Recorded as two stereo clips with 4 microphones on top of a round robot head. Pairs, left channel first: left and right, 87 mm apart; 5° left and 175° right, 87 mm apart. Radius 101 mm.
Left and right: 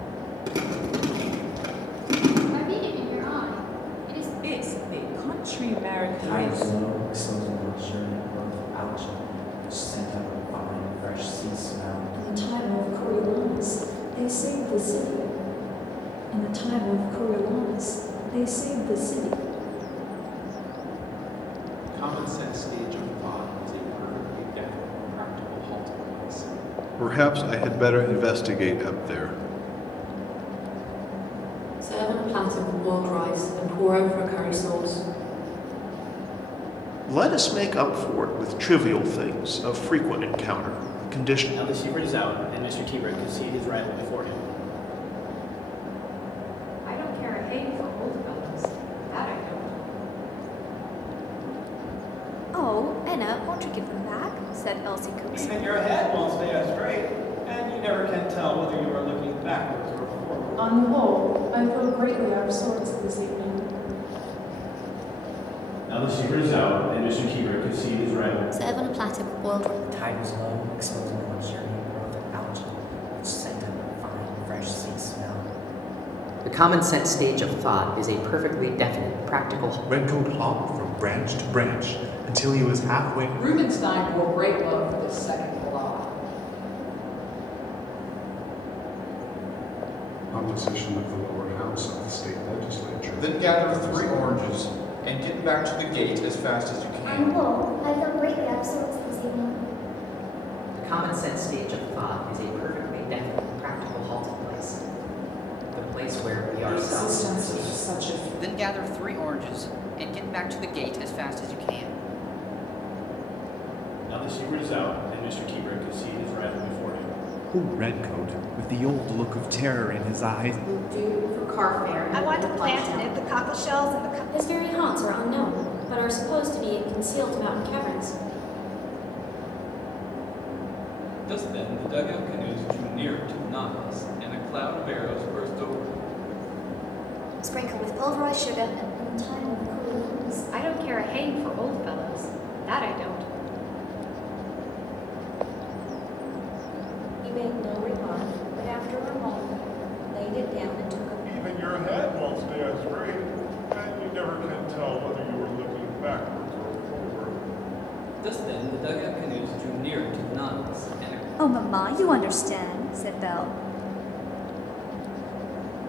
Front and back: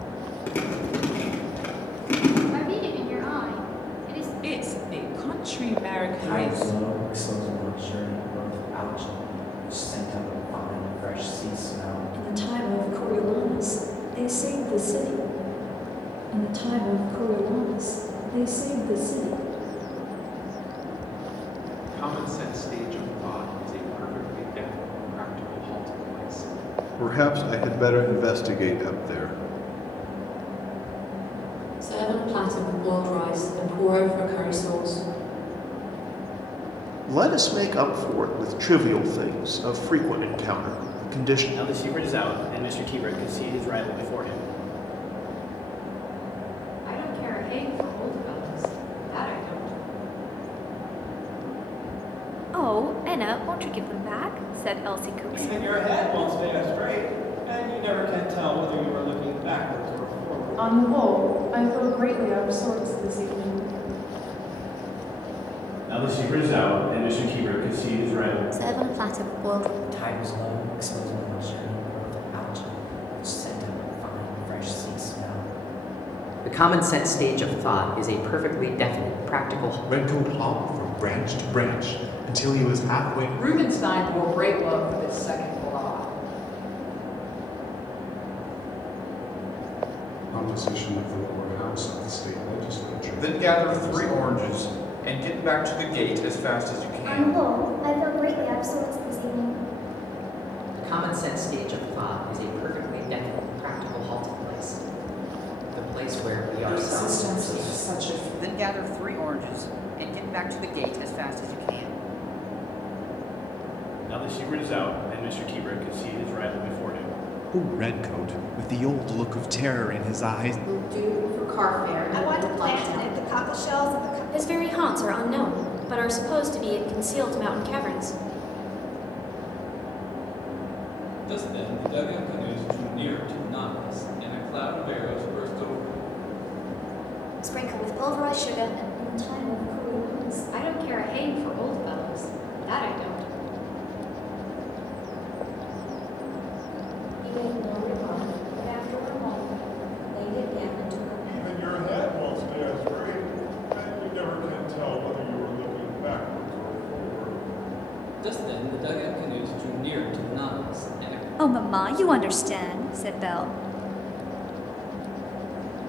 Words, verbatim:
I read it in your eye. It is... It's a country American race. Glow excels in luxury growth of algae, which sent out a fine, fresh sea smell. In the time of Coriolanus, they saved the city. In the time of Coriolanus, they saved the city. Common sense stage of thought is a perfectly definite, practical halting place. Perhaps I had better investigate up there. Serve on a platter with boiled rice and pour over a curry sauce. Let us make up for it with trivial things of frequent encounter. Condition. Now the secret is out, and Mister T-Bird can see his rival before him. I don't care a hay for old fellows. That I don't. Oh, Enna, won't you give them back? Said Elsie coaxingly. Even your head won't stay up straight, and you never can tell whether you are looking backwards or forward. On the whole, I feel greatly out of sorts this evening. Now the secret is out, and Mister T-Bird can see his rival. Serve on a platter with boiled rice. The tide was low, exposing the luxuriant growth of algae, which sent out a fine, fresh sea smell. The common sense stage of thought is a perfectly definite, practical... Redcoat hopped from branch to branch until he was halfway... Rubinstein bore great love for this second law. Composition of the lower house of the state legislature. Then gather three oranges and get back to the gate as fast as you can. On the whole, I feel greatly out of sorts this evening. The common sense stage of thought is a perfectly definite, practical halting place. The place where we ourselves such a... Then gather three oranges and get back to the gate as fast as you can. Now the secret is out, and Mister T-Bird can see his rival before him. Poor Redcoat, with the old look of terror in his eyes. Will do for car fare. I want to plant in it the cockle shells and the... Co his very haunts are unknown, but are supposed to be in concealed mountain caverns. Just then, the dugout canoes drew nearer to the Nautilus, and a cloud of arrows burst over. Sprinkle with pulverized sugar and the time of Coriolanus. I don't care a hang for old fellows. That I don't. He made no reply, but after a moment, laid it down and took a... Even your head won't stay as straight, and you never can tell whether you were looking backwards or forward. Just then, the dugout canoes drew nearer to the Nautilus, and a... Oh, Mamma, you understand, said Belle.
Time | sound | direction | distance
0.5 | chewing | 60° right | 1.8 m
2.5 | a woman speaking | 100° right | 1.8 m
4.4 | a woman speaking | 90° right | 1.4 m
6.1 | a man speaking | 70° left | 2.5 m
12.1 | a woman speaking | 100° left | 5 m
16.3 | a woman speaking | straight behind | 1.5 m
21.8 | a man speaking | 75° right | 2.5 m
27.0 | a man speaking | straight ahead | 1.1 m
31.8 | a woman speaking | 20° left | 5 m
37.1 | a man speaking | straight behind | 1.0 m
41.5 | a man speaking | 55° left | 2.0 m
46.9 | a woman speaking | 40° left | 4.5 m
52.5 | a woman speaking | 120° left | 0.9 m
55.3 | a man speaking | 175° left | 3 m
60.6 | a woman speaking | 100° right | 3 m
65.9 | a man speaking | 145° left | 4 m
68.5 | a woman speaking | 175° right | 0.9 m
69.8 | a man speaking | 30° right | 3 m
76.5 | a man speaking | 50° right | 1.4 m
79.9 | a man speaking | 35° right | 2 m
83.4 | a woman speaking | 75° left | 5 m
90.3 | a man speaking | 20° left | 4.5 m
93.2 | a man speaking | 60° left | 3 m
97.0 | a woman speaking | 145° left | 3 m
100.8 | a man speaking | 150° right | 2.5 m
106.7 | a woman speaking | 155° right | 3 m
108.4 | a man speaking | 175° left | 1.0 m
114.1 | a man speaking | 75° left | 1.8 m
117.5 | a man speaking | 90° right | 0.7 m
120.7 | a woman speaking | 145° right | 1.9 m
122.1 | a woman speaking | 15° right | 2.5 m
124.3 | a woman speaking | 95° left | 2.0 m
131.3 | a man speaking | 10° left | 5 m
137.4 | a woman speaking | 45° right | 1.3 m
139.0 | a woman speaking | 140° right | 2.5 m
140.5 | a woman speaking | 20° right | 2 m
147.2 | a woman speaking | 5° left | 3 m
151.2 | a man speaking | 15° right | 3 m
158.2 | a man speaking | 155° right | 1.8 m
161.4 | a woman speaking | 95° left | 0.9 m